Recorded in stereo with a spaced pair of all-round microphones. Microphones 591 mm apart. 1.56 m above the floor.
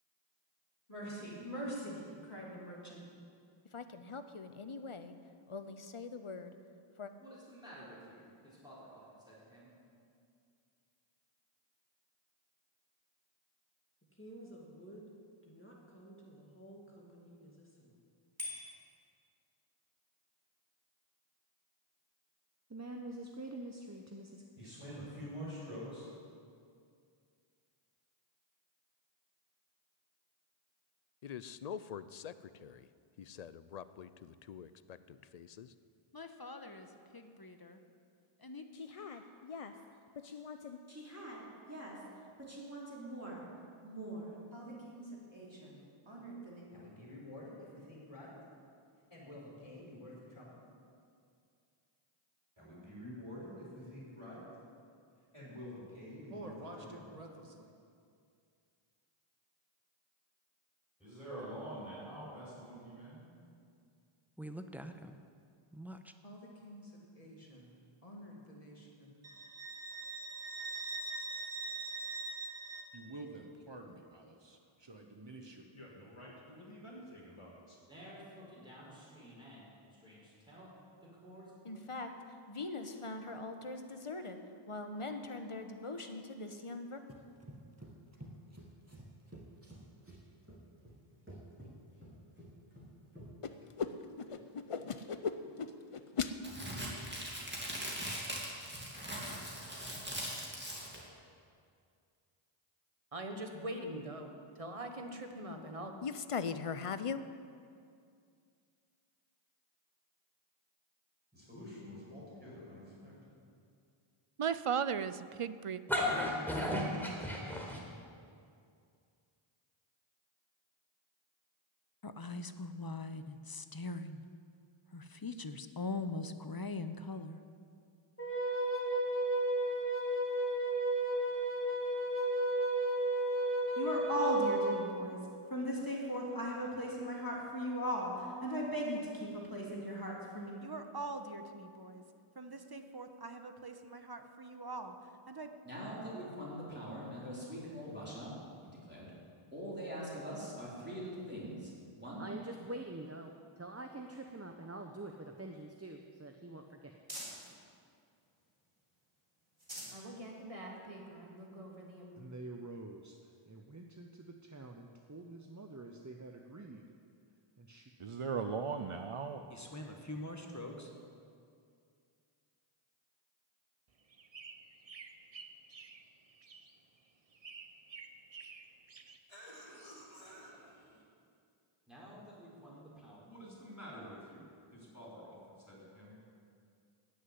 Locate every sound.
0.9 s a woman speaking: 70° left (ahead or behind), 3 m; by 3.1 s 20° left (ahead or behind), 2.5 m
3.6 s a woman speaking: 55° left (ahead or behind), 0.7 m
7.2 s a man speaking: 5° right (ahead or behind), 3.5 m
14.0 s a woman speaking: 20° left (ahead or behind), 2.5 m
18.4 s a bicycle bell: 35° right (ahead or behind), 2.5 m
22.7 s a woman speaking: 25° right (ahead or behind), 0.7 m
24.6 s a man speaking: 50° right (ahead or behind), 6.5 m
31.2 s a man speaking: 85° left, 0.6 m
36.1 s a woman speaking: 35° left (ahead or behind), 0.9 m
38.7 s a woman speaking: 65° left (ahead or behind), 0.6 m
40.9 s a woman speaking: 25° right (ahead or behind), 3 m
44.5 s a woman speaking: 45° right (ahead or behind), 3 m
46.7 s a man speaking: 50° left (ahead or behind), 5 m
52.6 s a man speaking: 50° right (ahead or behind), 5.5 m
56.3 s a man speaking: 80° right, 1.6 m
61.0 s a man speaking: centre (ahead or behind), 6 m
64.4 s a woman speaking: 5° right (ahead or behind), 0.6 m
66.2 s a woman speaking: 70° left (ahead or behind), 2.5 m
69.2 s a violin: 75° right (ahead or behind), 1.7 m
72.9 s a man speaking: 45° right (ahead or behind), 1.0 m
75.7 s a man speaking: 50° left (ahead or behind), 1.8 m
77.9 s a man speaking: 5° right (ahead or behind), 5 m
81.7 s a woman speaking: 50° left (ahead or behind), 1.0 m
87.1 s running footsteps: 20° right (ahead or behind), 1.6 m; by 93.3 s 15° right (ahead or behind), 6 m
93.4 s a whoosh: 55° left (ahead or behind), 0.6 m
96.4 s a crack: 15° right (ahead or behind), 2.5 m
103.1 s a woman speaking: 65° right (ahead or behind), 1.3 m
106.0 s a woman speaking: 60° left (ahead or behind), 0.6 m
111.3 s a man speaking: 15° right (ahead or behind), 5.5 m
114.4 s a woman speaking: 60° right (ahead or behind), 0.5 m
115.9 s a dog barking: 5° left (ahead or behind), 2.0 m
122.0 s a woman speaking: 35° left (ahead or behind), 0.6 m
128.2 s a flute: 20° left (ahead or behind), 1.5 m
133.8 s a woman speaking: 35° left (ahead or behind), 2.0 m
140.6 s a woman speaking: 35° right (ahead or behind), 0.8 m
145.7 s a man speaking: 15° right (ahead or behind), 4 m
152.2 s a woman speaking: 25° right (ahead or behind), 0.6 m
157.1 s crumpling: 60° right (ahead or behind), 4 m
159.9 s a woman speaking: 60° right (ahead or behind), 2.5 m
162.2 s a man speaking: 30° right (ahead or behind), 0.6 m
168.0 s a man speaking: 55° right (ahead or behind), 0.6 m
169.5 s a man speaking: 25° left (ahead or behind), 1.5 m
173.9 s a bird: 65° right (ahead or behind), 0.8 m
179.3 s a cough: 65° left (ahead or behind), 3.5 m
181.9 s a man speaking: centre (ahead or behind), 4 m
183.3 s a man speaking: 25° left (ahead or behind), 4 m